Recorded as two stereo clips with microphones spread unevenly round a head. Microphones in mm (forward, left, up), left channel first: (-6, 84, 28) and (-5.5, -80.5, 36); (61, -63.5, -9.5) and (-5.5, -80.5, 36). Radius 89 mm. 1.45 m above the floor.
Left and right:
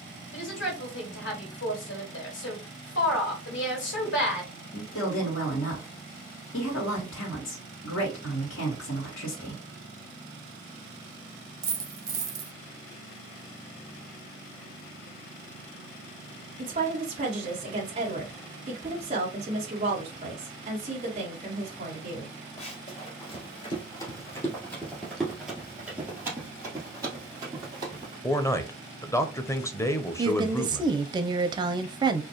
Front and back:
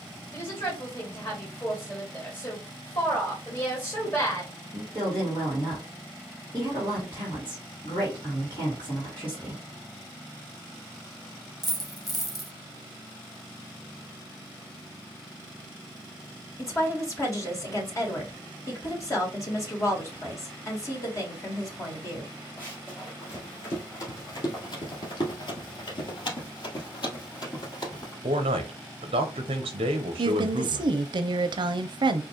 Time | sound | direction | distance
0.3 | a woman speaking | 85° left | 2.5 m
4.7 | a woman speaking | 90° left | 2 m
11.6 | a dropped coin | 145° right | 0.9 m
16.6 | a woman speaking | 35° right | 2.5 m
22.6 | running footsteps | 125° left | 1.8 m
28.2 | a man speaking | 165° left | 0.7 m
30.2 | a woman speaking | 155° right | 0.6 m